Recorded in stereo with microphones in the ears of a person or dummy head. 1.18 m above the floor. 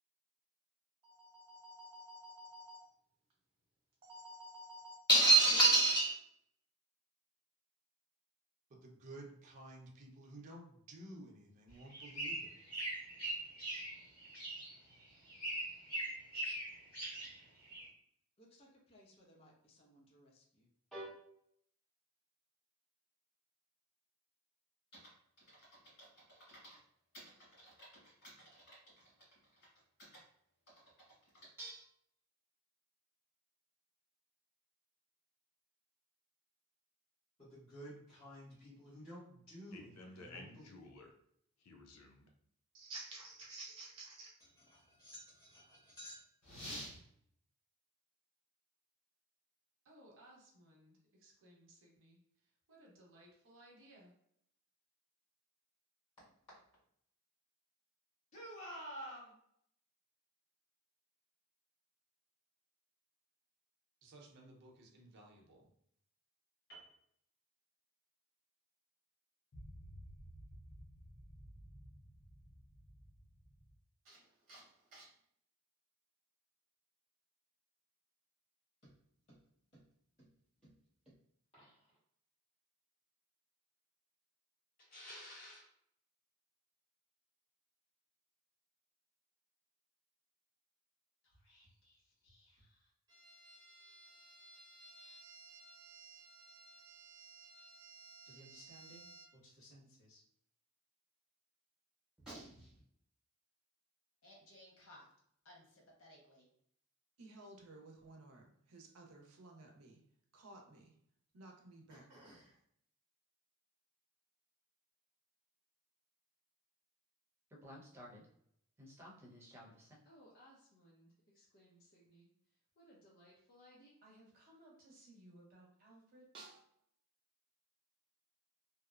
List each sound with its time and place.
1.0 s a phone ringing: 30° right (ahead or behind), 0.6 m
5.1 s breaking glass: 25° left (ahead or behind), 0.5 m
8.7 s a man speaking: 45° right (ahead or behind), 0.7 m
11.7 s a bird: 30° left (ahead or behind), 1.9 m
18.4 s a woman speaking: 30° left (ahead or behind), 0.6 m
20.9 s a piano: centre (ahead or behind), 1.1 m
24.9 s typing on a keyboard: 55° left (ahead or behind), 1.6 m
31.6 s dishes clattering: 10° right (ahead or behind), 0.5 m
37.4 s a man speaking: 30° left (ahead or behind), 1.2 m
39.7 s a man speaking: 75° left (ahead or behind), 0.5 m
42.8 s scissors: 25° right (ahead or behind), 0.7 m
44.4 s cutlery clinking: 20° left (ahead or behind), 0.7 m
46.4 s a whoosh: 65° left (ahead or behind), 1.7 m
49.9 s a woman speaking: 65° right (ahead or behind), 1.0 m
56.2 s a crack: 25° left (ahead or behind), 1.8 m
58.3 s a shout: 35° left (ahead or behind), 1.3 m
64.0 s a man speaking: 60° right (ahead or behind), 0.8 m
66.7 s a piano: 60° left (ahead or behind), 1.8 m
69.5 s an explosion: 55° left (ahead or behind), 0.9 m
74.0 s chopping: 35° right (ahead or behind), 0.9 m
78.8 s footsteps: 45° left (ahead or behind), 1.5 m; by 81.2 s 5° right (ahead or behind), 1.3 m
81.5 s a dropped coin: 30° left (ahead or behind), 1.4 m
84.8 s crushing: 40° left (ahead or behind), 0.6 m
91.2 s whispering: 70° left (ahead or behind), 1.2 m
93.1 s a violin: 20° right (ahead or behind), 0.9 m
98.2 s a man speaking: 80° left, 1.5 m
102.2 s a gunshot: 5° right (ahead or behind), 0.8 m
104.2 s a woman speaking: 65° left (ahead or behind), 0.9 m
107.2 s a woman speaking: 75° right (ahead or behind), 0.7 m
111.9 s throat clearing: 25° right (ahead or behind), 0.9 m
117.5 s a man speaking: 15° right (ahead or behind), 0.8 m
120.0 s a woman speaking: 45° left (ahead or behind), 0.6 m
124.0 s a woman speaking: 45° right (ahead or behind), 0.8 m
126.3 s a snare drum: 25° right (ahead or behind), 0.7 m